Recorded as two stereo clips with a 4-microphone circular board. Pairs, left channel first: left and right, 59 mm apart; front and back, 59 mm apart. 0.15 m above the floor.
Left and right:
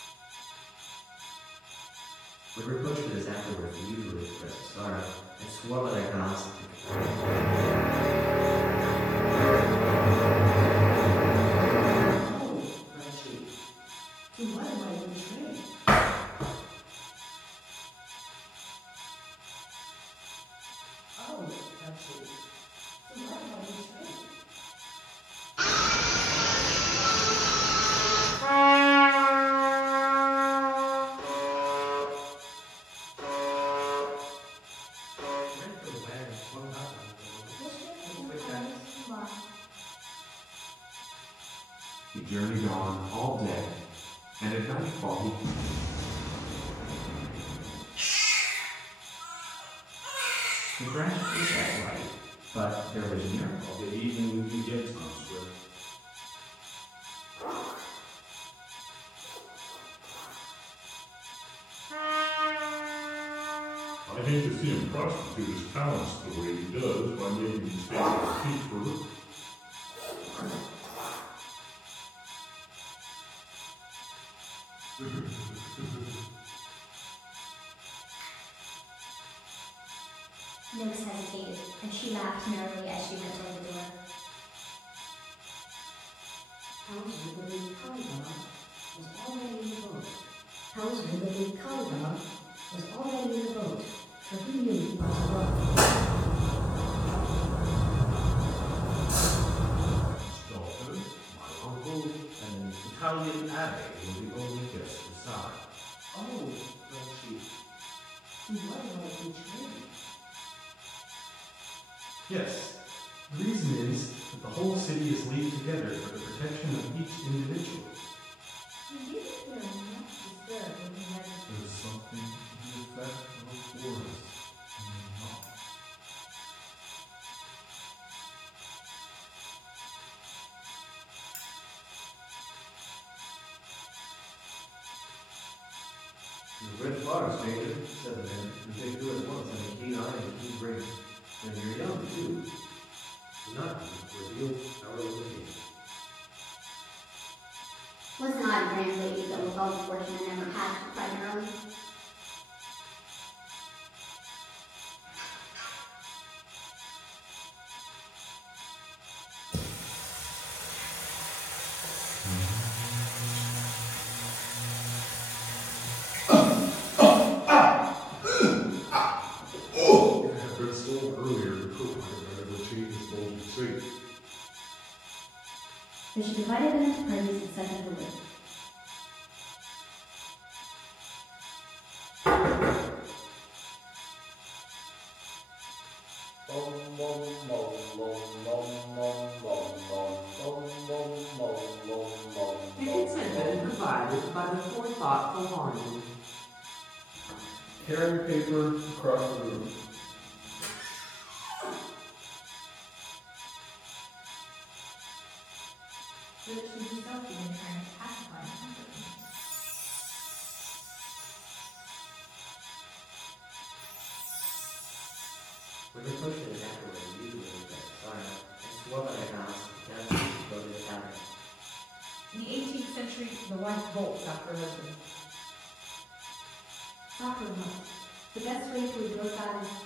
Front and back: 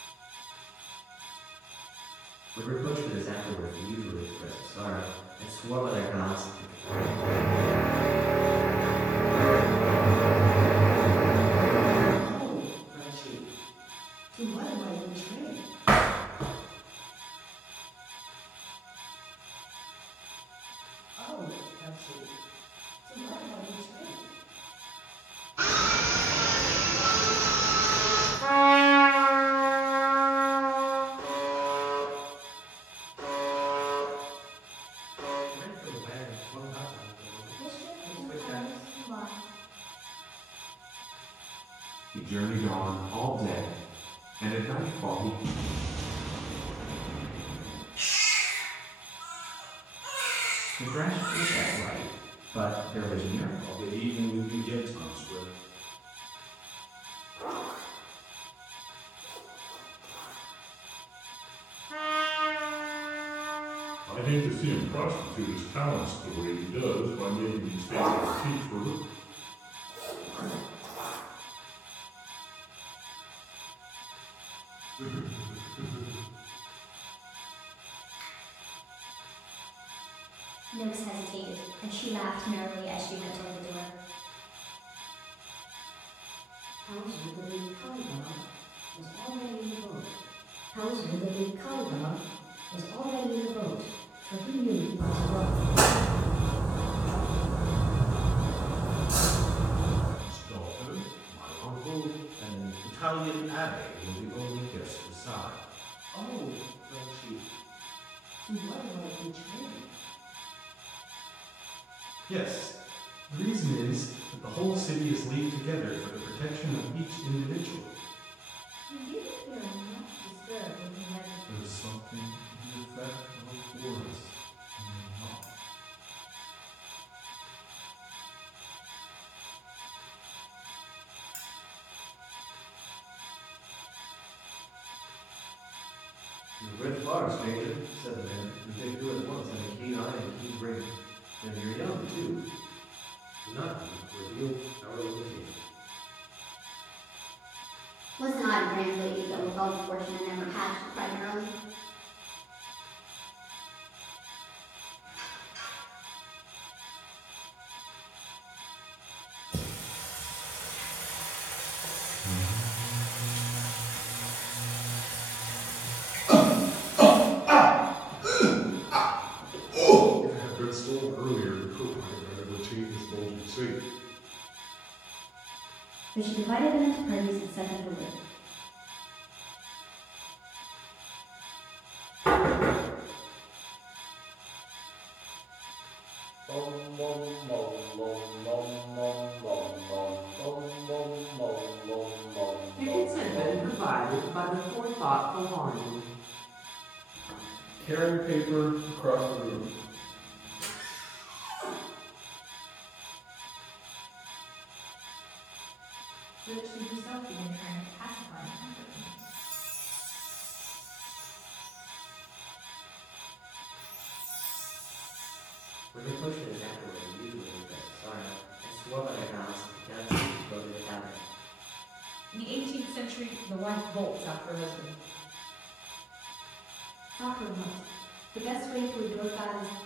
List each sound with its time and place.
2.6 s a man speaking: 175° right, 2.0 m
6.8 s a drill: 20° left, 1.7 m
12.2 s a woman speaking: 60° left, 1.5 m
15.9 s a door slam: 145° left, 1.4 m
21.2 s a woman speaking: 175° right, 1.5 m
25.6 s a scream: 175° right, 1.3 m
28.4 s a trumpet: 75° left, 1.2 m
31.2 s a buzzer: 160° right, 1.8 m
35.5 s a man speaking: 150° right, 1.6 m
37.6 s a woman speaking: 170° right, 1.5 m
42.1 s a man speaking: 125° right, 1.1 m
45.4 s an explosion: 85° left, 0.5 m
48.0 s a baby crying: 20° right, 1.2 m
50.8 s a man speaking: 80° right, 1.8 m
53.6 s a man speaking: 100° left, 1.1 m
57.4 s a zipper: 80° left, 1.0 m
61.9 s a trumpet: 75° right, 0.5 m
64.1 s a man speaking: 15° right, 1.5 m
67.9 s a zipper: 170° left, 1.0 m
70.2 s writing: 170° right, 0.5 m
75.0 s laughter: 150° right, 1.5 m
78.2 s a finger snap: 55° right, 1.4 m
80.7 s a woman speaking: 105° left, 1.0 m
86.8 s a woman speaking: 155° left, 1.3 m
90.7 s a woman speaking: 170° right, 1.6 m
95.0 s a splash: 135° right, 1.9 m
100.2 s a man speaking: 90° right, 1.9 m
106.1 s a woman speaking: 60° left, 1.0 m
112.3 s a man speaking: 125° left, 1.2 m
118.9 s a woman speaking: 100° right, 1.6 m
121.5 s a man speaking: 80° left, 1.9 m
125.4 s cutlery clinking: 110° left, 0.7 m
131.3 s cutlery clinking: 175° right, 1.1 m
136.6 s a man speaking: 55° left, 1.7 m
143.4 s a man speaking: 150° left, 1.2 m
148.2 s a woman speaking: 65° right, 1.4 m
155.1 s a squeak: 145° right, 1.4 m
159.5 s singing: 55° left, 0.8 m
166.3 s a shout: 85° left, 1.6 m
170.2 s a man speaking: 100° right, 1.8 m
176.2 s a woman speaking: 40° left, 1.5 m
182.2 s knocking: 55° right, 1.4 m
186.5 s singing: 130° left, 0.9 m
192.8 s a woman speaking: 150° left, 1.1 m
197.2 s tearing paper: 90° left, 1.3 m
200.8 s a cupboard door: 20° left, 1.7 m
206.5 s a woman speaking: 55° right, 1.5 m
209.2 s a chime: 30° left, 0.6 m
215.9 s a man speaking: 45° right, 1.3 m
220.1 s writing: 45° left, 1.2 m
222.3 s a woman speaking: 95° right, 1.9 m
227.2 s a woman speaking: 85° right, 1.9 m